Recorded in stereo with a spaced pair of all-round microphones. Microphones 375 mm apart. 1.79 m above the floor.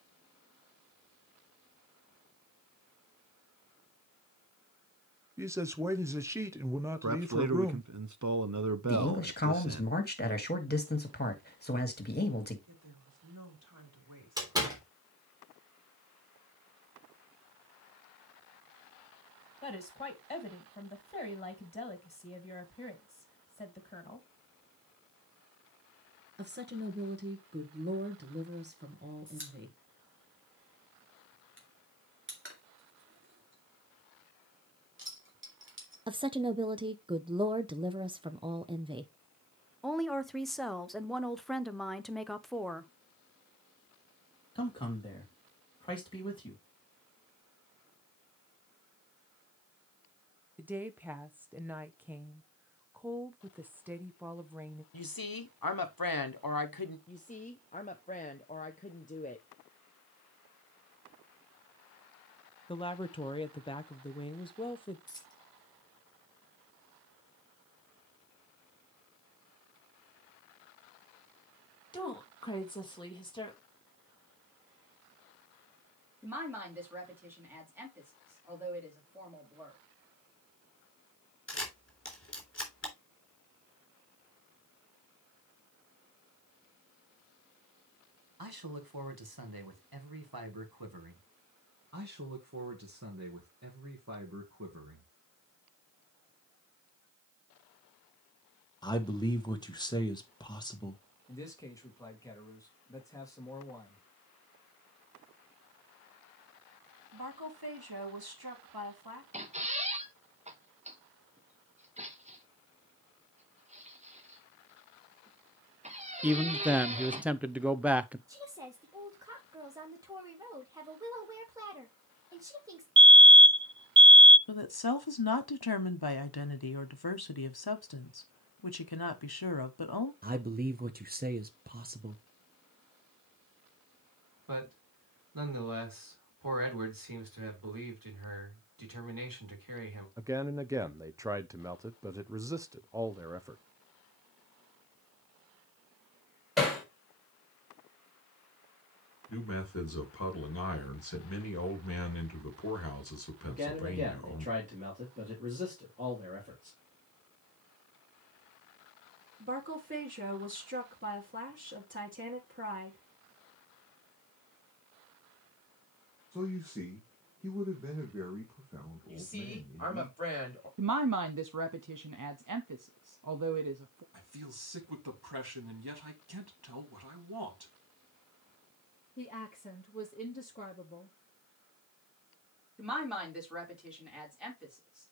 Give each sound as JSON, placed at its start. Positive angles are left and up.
{"t": 5.4, "sound": "a man speaking", "side_deg": -10, "distance_m": 0.8}
{"t": 7.0, "sound": "a man speaking", "side_deg": -50, "distance_m": 0.8}
{"t": 8.8, "sound": "a man speaking", "side_deg": 25, "distance_m": 2.0}
{"t": 12.7, "sound": "a woman speaking", "side_deg": -70, "distance_m": 3.5}
{"t": 14.4, "sound": "a door slam", "side_deg": -10, "distance_m": 3.5}
{"t": 19.6, "sound": "a woman speaking", "side_deg": 15, "distance_m": 2.5}
{"t": 26.4, "sound": "a woman speaking", "side_deg": -25, "distance_m": 1.5}
{"t": 29.3, "sound": "a pop", "side_deg": -30, "distance_m": 2.5}
{"t": 36.1, "sound": "a woman speaking", "side_deg": -15, "distance_m": 0.7}
{"t": 39.8, "sound": "a woman speaking", "side_deg": 0, "distance_m": 0.8}
{"t": 44.5, "sound": "a man speaking", "side_deg": 10, "distance_m": 2.0}
{"t": 50.6, "sound": "a woman speaking", "side_deg": -5, "distance_m": 0.8}
{"t": 54.9, "sound": "a woman speaking", "side_deg": 65, "distance_m": 1.1}
{"t": 57.1, "sound": "a woman speaking", "side_deg": 20, "distance_m": 0.6}
{"t": 62.7, "sound": "a woman speaking", "side_deg": 15, "distance_m": 0.7}
{"t": 65.1, "sound": "a dropped coin", "side_deg": 10, "distance_m": 4.0}
{"t": 71.9, "sound": "a woman speaking", "side_deg": 10, "distance_m": 2.0}
{"t": 76.2, "sound": "a woman speaking", "side_deg": -5, "distance_m": 4.0}
{"t": 81.5, "sound": "a camera shutter", "side_deg": 35, "distance_m": 3.0}
{"t": 88.4, "sound": "a man speaking", "side_deg": -70, "distance_m": 1.8}
{"t": 91.9, "sound": "a man speaking", "side_deg": -45, "distance_m": 1.6}
{"t": 98.8, "sound": "a man speaking", "side_deg": 10, "distance_m": 1.5}
{"t": 101.3, "sound": "a man speaking", "side_deg": 10, "distance_m": 2.5}
{"t": 107.1, "sound": "a woman speaking", "side_deg": -75, "distance_m": 2.5}
{"t": 109.3, "sound": "a squeak", "side_deg": -20, "distance_m": 1.0}
{"t": 116.2, "sound": "a man speaking", "side_deg": -5, "distance_m": 0.6}
{"t": 118.3, "sound": "a woman speaking", "side_deg": -10, "distance_m": 2.5}
{"t": 123.0, "sound": "a fire alarm", "side_deg": -30, "distance_m": 0.5}
{"t": 124.5, "sound": "a woman speaking", "side_deg": 75, "distance_m": 1.0}
{"t": 130.2, "sound": "a man speaking", "side_deg": -25, "distance_m": 0.8}
{"t": 134.5, "sound": "a man speaking", "side_deg": -60, "distance_m": 3.0}
{"t": 140.2, "sound": "a man speaking", "side_deg": -10, "distance_m": 0.6}
{"t": 146.6, "sound": "hammering", "side_deg": 0, "distance_m": 5.0}
{"t": 149.3, "sound": "a man speaking", "side_deg": 35, "distance_m": 2.0}
{"t": 153.5, "sound": "a man speaking", "side_deg": -20, "distance_m": 3.5}
{"t": 159.4, "sound": "a woman speaking", "side_deg": -30, "distance_m": 1.8}
{"t": 166.3, "sound": "a man speaking", "side_deg": -10, "distance_m": 2.5}
{"t": 169.1, "sound": "a woman speaking", "side_deg": 20, "distance_m": 4.5}
{"t": 170.8, "sound": "a woman speaking", "side_deg": -55, "distance_m": 0.6}
{"t": 174.1, "sound": "a man speaking", "side_deg": -85, "distance_m": 2.5}
{"t": 179.2, "sound": "a woman speaking", "side_deg": 20, "distance_m": 1.3}
{"t": 182.8, "sound": "a woman speaking", "side_deg": -5, "distance_m": 4.5}